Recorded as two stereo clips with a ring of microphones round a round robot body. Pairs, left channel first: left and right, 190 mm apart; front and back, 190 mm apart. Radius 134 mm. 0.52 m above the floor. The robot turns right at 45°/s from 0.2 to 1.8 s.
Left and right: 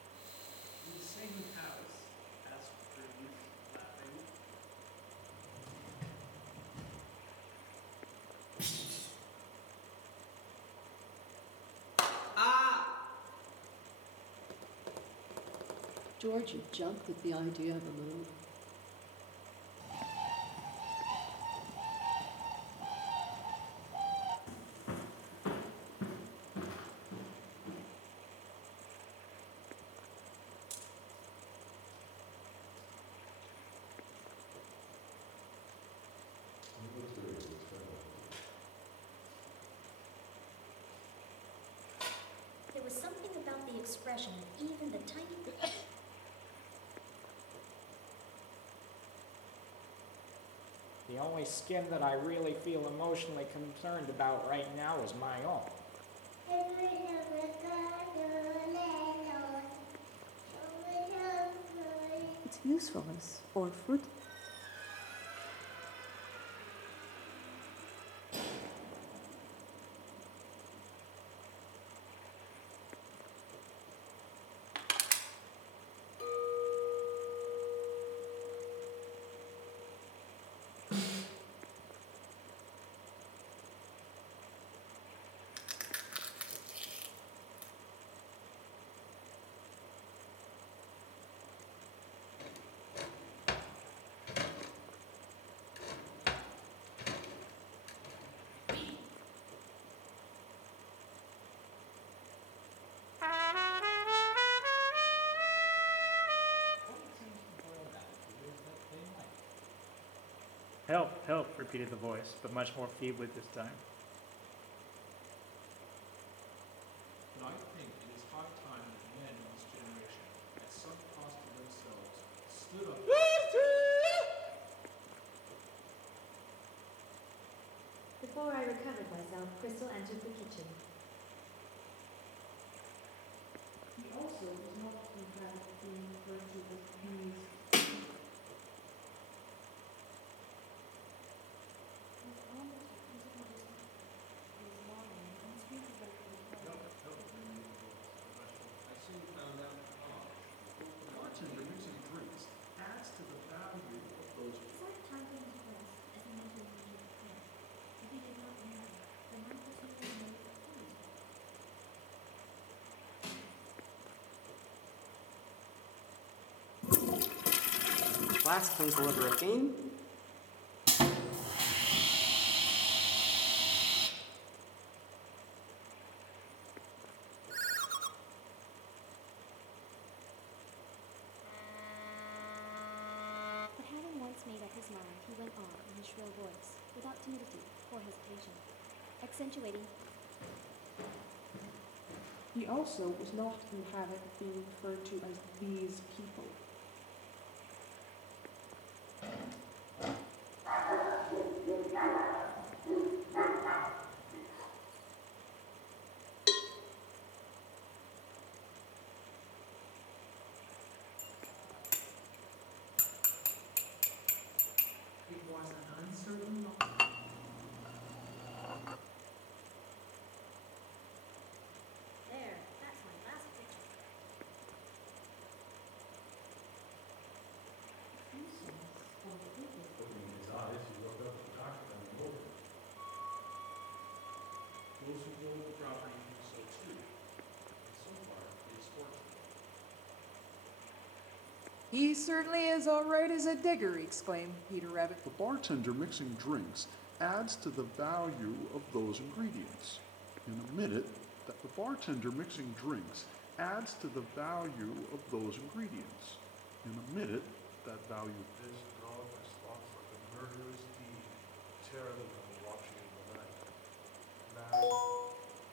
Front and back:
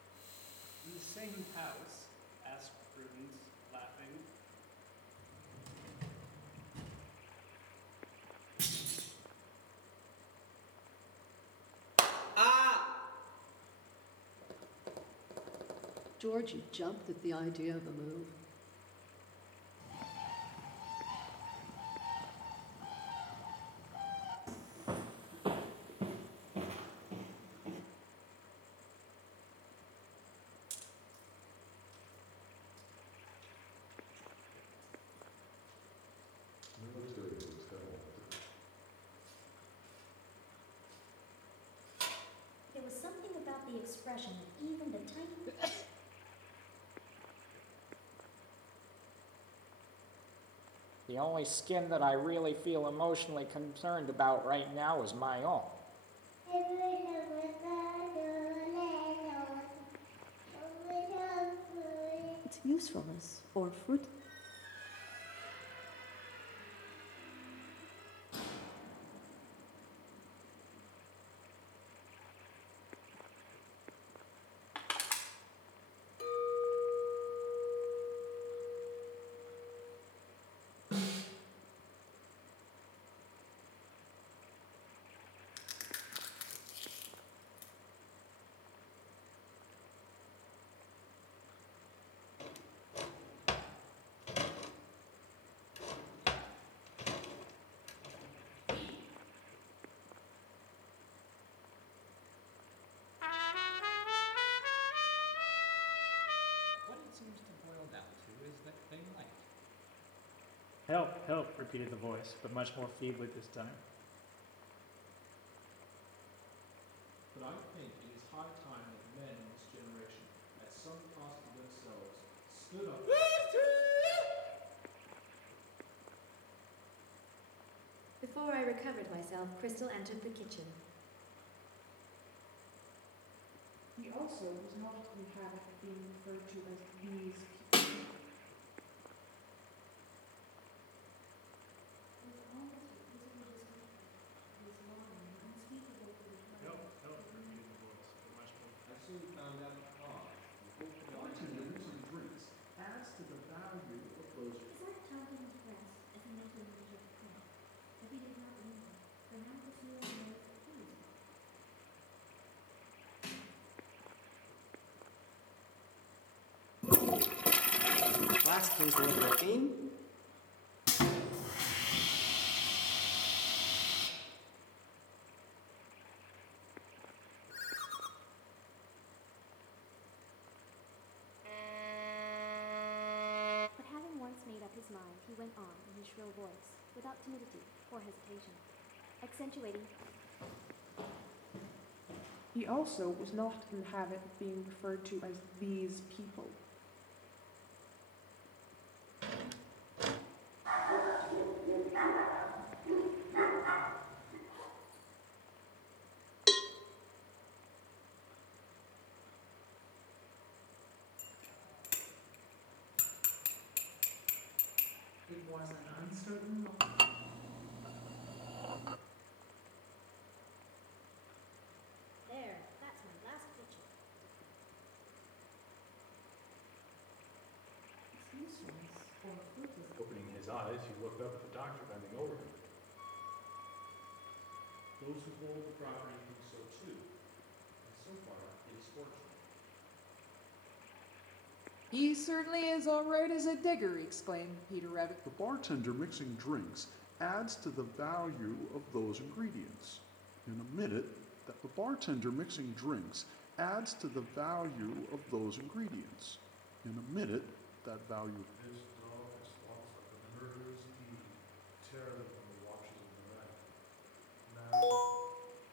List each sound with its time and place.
0.8 s a man speaking: 90° left, 4 m; by 4.3 s 130° left, 4 m
5.2 s a cupboard door: straight behind, 4 m
8.6 s a clunk: 175° right, 7.5 m
12.0 s a scream: 135° left, 3 m
14.4 s tapping: 120° right, 1.1 m
16.2 s a woman speaking: 85° right, 1.1 m
19.8 s a bird: 35° right, 1.0 m
24.5 s footsteps: 105° left, 1.5 m; by 27.8 s 130° left, 3.5 m
30.7 s a pop: 145° right, 9.5 m
36.8 s a man speaking: 60° left, 9 m
38.3 s a squeak: 175° left, 6.5 m
42.7 s a woman speaking: 65° right, 2.5 m
45.5 s a sneeze: 55° left, 0.8 m
51.1 s a man speaking: 125° left, 1.0 m
56.5 s singing: 85° right, 7.5 m
62.5 s a woman speaking: 25° left, 0.7 m
64.2 s a squeak: 120° right, 2 m
68.3 s a gunshot: 40° right, 3 m
74.8 s crushing: 80° right, 1.6 m
76.2 s a clink: 40° left, 4.5 m
80.9 s a snare drum: 130° right, 4.5 m
85.6 s a crack: 5° right, 2.5 m
92.4 s a drawer: 55° left, 1.3 m
98.7 s whispering: 90° right, 8 m
103.2 s a trumpet: 10° right, 0.7 m
106.9 s a man speaking: 165° left, 3 m
110.9 s a man speaking: 20° right, 0.9 m
117.3 s a man speaking: 110° right, 4 m
123.1 s a scream: 5° left, 2.0 m
128.2 s a woman speaking: 165° left, 1.7 m
134.0 s a woman speaking: 145° left, 6 m
137.7 s a snare drum: 55° left, 1.5 m
142.2 s a woman speaking: 25° right, 3.5 m
146.6 s a man speaking: 170° right, 4.5 m
148.9 s a man speaking: 95° right, 6.5 m
151.0 s a man speaking: 105° right, 5.5 m
154.7 s a woman speaking: 120° right, 7 m
160.0 s a snare drum: 60° left, 5 m
163.2 s a snare drum: 30° left, 4 m
166.8 s a toilet flushing: 85° left, 0.8 m
168.4 s a man speaking: 20° left, 1.6 m
170.9 s sawing: 30° right, 2 m
177.5 s a ringtone: 55° right, 0.6 m
181.4 s a violin: 130° left, 0.6 m
183.8 s a woman speaking: 75° right, 0.8 m
190.0 s footsteps: 75° left, 4.5 m; by 193.3 s 50° left, 7 m
192.6 s a woman speaking: 75° left, 1.2 m
199.2 s a drawer: 170° left, 0.8 m
200.7 s a dog barking: straight behind, 9 m
204.5 s a zipper: 55° left, 7.5 m
206.5 s a cowbell: 90° left, 1.1 m
211.2 s a bicycle bell: 20° left, 2.5 m
215.3 s a woman speaking: 135° right, 7 m
216.8 s dishes clattering: 170° left, 0.5 m
222.3 s a woman speaking: 125° right, 1.9 m
228.1 s a woman speaking: 150° left, 3.5 m
230.0 s a man speaking: 95° left, 9 m
233.0 s a flute: 15° left, 5.5 m
235.0 s a man speaking: 120° right, 9 m
241.9 s a woman speaking: 35° right, 0.8 m
245.2 s a man speaking: 55° right, 0.9 m
251.6 s a man speaking: 165° left, 0.8 m
258.5 s a man speaking: 5° left, 6.5 m
264.7 s an alarm: 50° left, 2 m